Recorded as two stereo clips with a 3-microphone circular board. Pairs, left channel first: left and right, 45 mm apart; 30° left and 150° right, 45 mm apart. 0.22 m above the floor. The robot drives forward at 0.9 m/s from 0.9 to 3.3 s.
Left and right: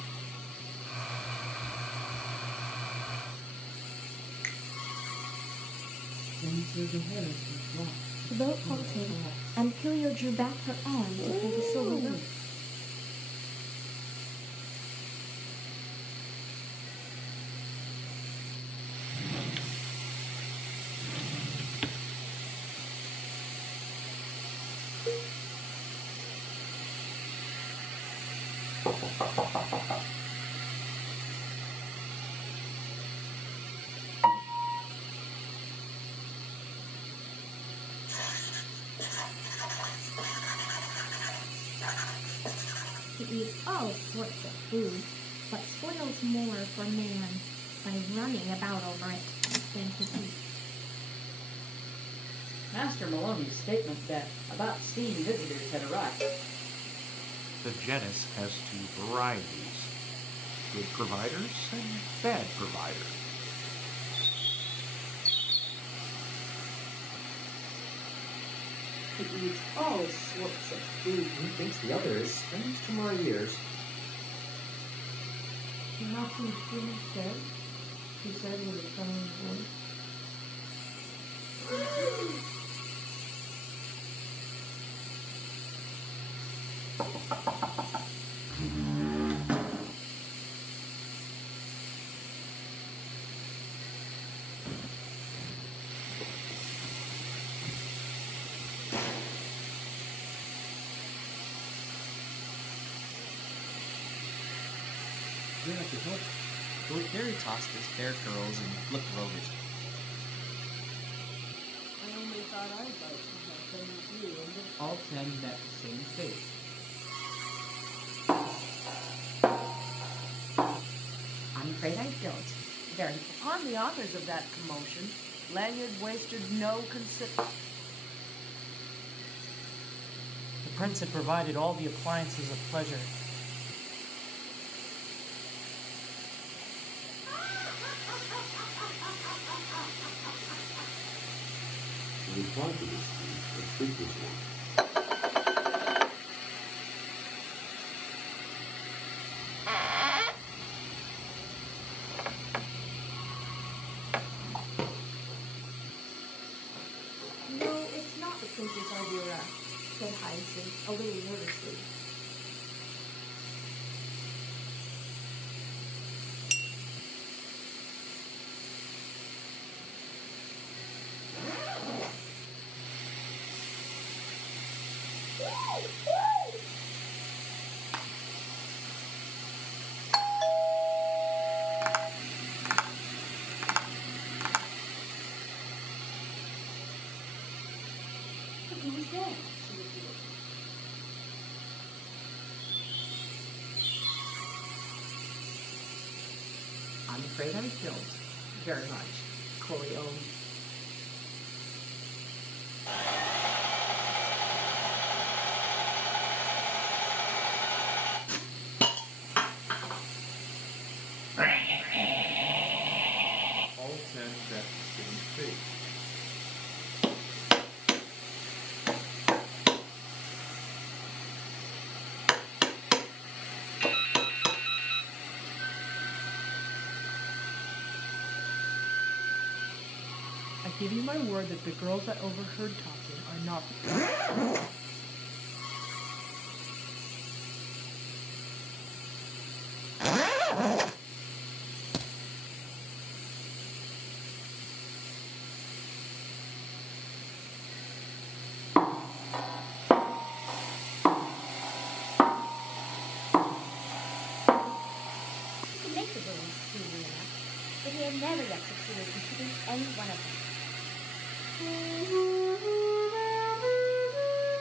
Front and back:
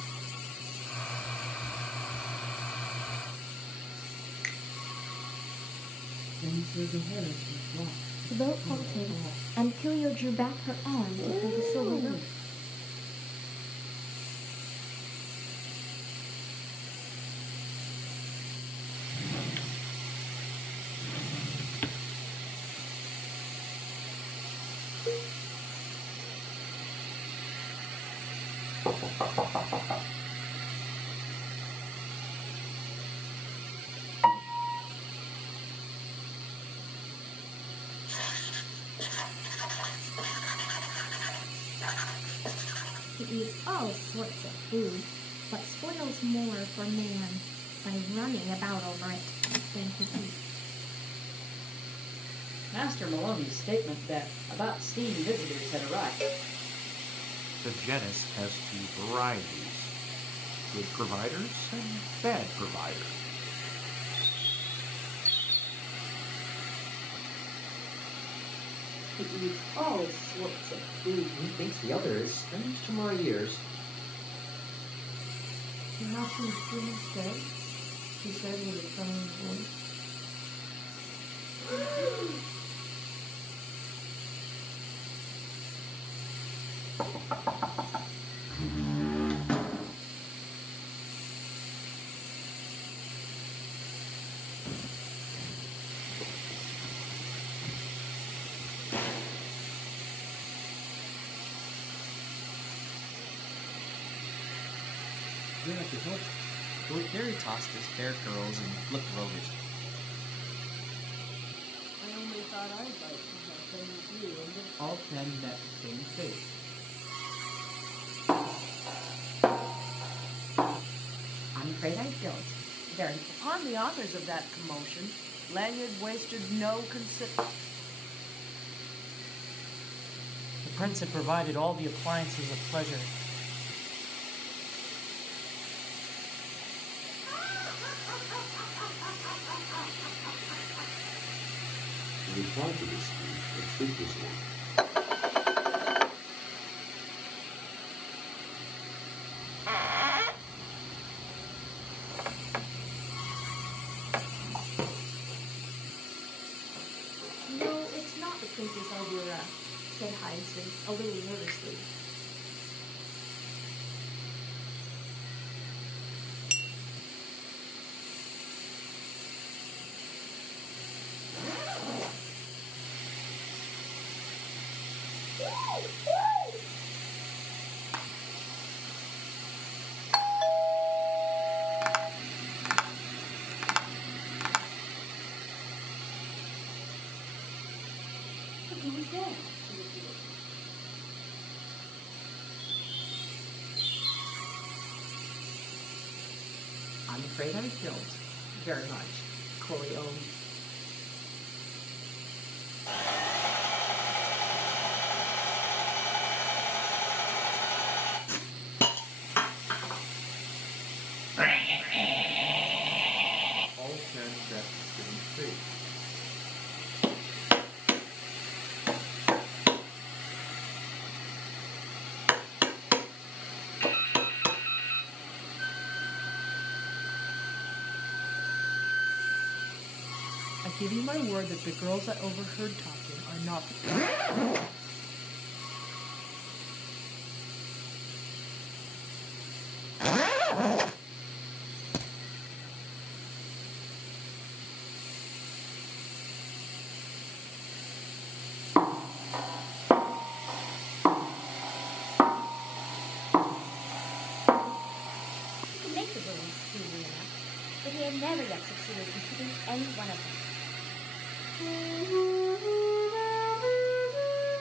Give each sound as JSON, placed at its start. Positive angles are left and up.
{"t": 4.4, "sound": "a finger snap", "azimuth_deg": 100, "distance_m": 2.5}
{"t": 6.4, "sound": "a woman speaking", "azimuth_deg": 100, "distance_m": 3.5}
{"t": 8.3, "sound": "a woman speaking", "azimuth_deg": -15, "distance_m": 1.5}
{"t": 11.2, "sound": "a cat meowing", "azimuth_deg": 175, "distance_m": 1.8}
{"t": 19.1, "sound": "a drawer", "azimuth_deg": -10, "distance_m": 1.3}
{"t": 25.1, "sound": "a cowbell", "azimuth_deg": 30, "distance_m": 1.3}
{"t": 28.9, "sound": "knocking", "azimuth_deg": 135, "distance_m": 3.0}
{"t": 34.2, "sound": "a piano", "azimuth_deg": -65, "distance_m": 1.9}
{"t": 38.1, "sound": "writing", "azimuth_deg": 90, "distance_m": 1.7}
{"t": 43.2, "sound": "a woman speaking", "azimuth_deg": -130, "distance_m": 3.0}
{"t": 49.4, "sound": "keys jangling", "azimuth_deg": 10, "distance_m": 0.7}
{"t": 52.7, "sound": "a man speaking", "azimuth_deg": 140, "distance_m": 5.0}
{"t": 56.2, "sound": "a cowbell", "azimuth_deg": 155, "distance_m": 0.7}
{"t": 57.6, "sound": "a man speaking", "azimuth_deg": -135, "distance_m": 1.6}
{"t": 64.1, "sound": "a bird", "azimuth_deg": 50, "distance_m": 1.1}
{"t": 69.2, "sound": "a woman speaking", "azimuth_deg": 165, "distance_m": 7.0}
{"t": 71.3, "sound": "a man speaking", "azimuth_deg": 75, "distance_m": 7.0}
{"t": 76.0, "sound": "a woman speaking", "azimuth_deg": 125, "distance_m": 2.5}
{"t": 81.6, "sound": "breathing", "azimuth_deg": 80, "distance_m": 6.0}
{"t": 87.0, "sound": "knocking", "azimuth_deg": -75, "distance_m": 2.5}
{"t": 88.5, "sound": "a door slam", "azimuth_deg": -35, "distance_m": 2.5}
{"t": 94.7, "sound": "footsteps", "azimuth_deg": 0, "distance_m": 1.5}
{"t": 98.9, "sound": "a gunshot", "azimuth_deg": 70, "distance_m": 2.0}
{"t": 105.6, "sound": "a man speaking", "azimuth_deg": -25, "distance_m": 1.9}
{"t": 107.1, "sound": "a man speaking", "azimuth_deg": 145, "distance_m": 1.3}
{"t": 112.0, "sound": "a woman speaking", "azimuth_deg": 75, "distance_m": 1.6}
{"t": 114.8, "sound": "a man speaking", "azimuth_deg": 170, "distance_m": 1.9}
{"t": 118.3, "sound": "a snare drum", "azimuth_deg": -85, "distance_m": 1.1}
{"t": 121.5, "sound": "a woman speaking", "azimuth_deg": 175, "distance_m": 2.0}
{"t": 123.3, "sound": "a woman speaking", "azimuth_deg": -110, "distance_m": 1.6}
{"t": 127.4, "sound": "a thud", "azimuth_deg": 135, "distance_m": 2.5}
{"t": 130.7, "sound": "a man speaking", "azimuth_deg": -35, "distance_m": 1.4}
{"t": 137.2, "sound": "laughter", "azimuth_deg": 65, "distance_m": 4.0}
{"t": 142.3, "sound": "a man speaking", "azimuth_deg": 125, "distance_m": 7.0}
{"t": 144.8, "sound": "dishes clattering", "azimuth_deg": 5, "distance_m": 0.6}
{"t": 149.3, "sound": "a squeak", "azimuth_deg": -140, "distance_m": 0.9}
{"t": 154.8, "sound": "a rattle", "azimuth_deg": 165, "distance_m": 5.5}
{"t": 157.5, "sound": "a woman speaking", "azimuth_deg": 105, "distance_m": 3.5}
{"t": 161.5, "sound": "a finger snap", "azimuth_deg": 140, "distance_m": 8.0}
{"t": 166.5, "sound": "a clink", "azimuth_deg": -155, "distance_m": 0.5}
{"t": 171.3, "sound": "a zipper", "azimuth_deg": 145, "distance_m": 6.0}
{"t": 175.4, "sound": "a bird", "azimuth_deg": 95, "distance_m": 8.5}
{"t": 177.9, "sound": "crushing", "azimuth_deg": -160, "distance_m": 3.0}
{"t": 180.1, "sound": "a doorbell", "azimuth_deg": 165, "distance_m": 2.5}
{"t": 181.8, "sound": "tapping", "azimuth_deg": -80, "distance_m": 1.3}
{"t": 188.7, "sound": "a woman speaking", "azimuth_deg": 165, "distance_m": 6.0}
{"t": 192.6, "sound": "a bird", "azimuth_deg": 125, "distance_m": 9.0}
{"t": 197.1, "sound": "a woman speaking", "azimuth_deg": -30, "distance_m": 2.5}
{"t": 202.9, "sound": "sawing", "azimuth_deg": 55, "distance_m": 5.5}
{"t": 208.3, "sound": "a hiss", "azimuth_deg": 50, "distance_m": 2.0}
{"t": 211.4, "sound": "a scream", "azimuth_deg": -75, "distance_m": 3.0}
{"t": 213.8, "sound": "a man speaking", "azimuth_deg": 165, "distance_m": 3.5}
{"t": 217.0, "sound": "hammering", "azimuth_deg": -155, "distance_m": 1.5}
{"t": 223.8, "sound": "dripping", "azimuth_deg": 25, "distance_m": 3.0}
{"t": 225.6, "sound": "a flute", "azimuth_deg": 120, "distance_m": 7.0}
{"t": 230.6, "sound": "a woman speaking", "azimuth_deg": -55, "distance_m": 1.3}
{"t": 233.8, "sound": "a zipper", "azimuth_deg": 85, "distance_m": 2.0}
{"t": 240.0, "sound": "a zipper", "azimuth_deg": -15, "distance_m": 1.0}
{"t": 241.9, "sound": "a crack", "azimuth_deg": 0, "distance_m": 3.0}
{"t": 248.8, "sound": "a snare drum", "azimuth_deg": 175, "distance_m": 0.5}
{"t": 255.7, "sound": "a woman speaking", "azimuth_deg": 70, "distance_m": 1.5}
{"t": 261.6, "sound": "a flute", "azimuth_deg": -30, "distance_m": 3.0}